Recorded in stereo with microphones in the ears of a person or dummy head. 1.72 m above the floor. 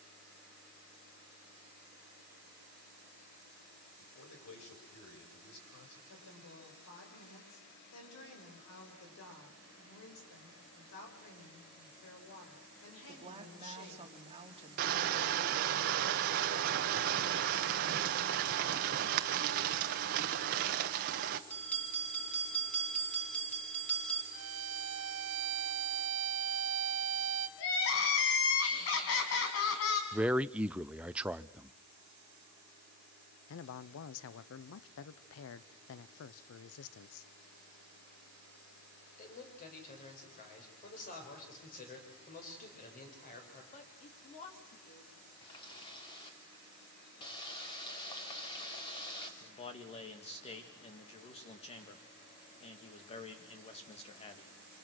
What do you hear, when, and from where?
4.0 s a man speaking: 75° left (ahead or behind), 7 m
6.1 s a woman speaking: 80° left, 7 m
13.1 s a woman speaking: 30° right (ahead or behind), 3 m
14.8 s crushing: 45° right (ahead or behind), 1.0 m
21.5 s a bell: 10° left (ahead or behind), 2.5 m
24.3 s a violin: 65° right (ahead or behind), 1.1 m
27.6 s crying: 70° left (ahead or behind), 4 m
30.1 s a man speaking: 5° right (ahead or behind), 0.5 m
33.5 s a man speaking: 75° left (ahead or behind), 0.8 m
39.2 s a man speaking: 45° left (ahead or behind), 6.5 m
43.7 s a woman speaking: 35° left (ahead or behind), 3.5 m
45.4 s a running tap: 25° left (ahead or behind), 3 m
49.4 s a man speaking: 35° left (ahead or behind), 2 m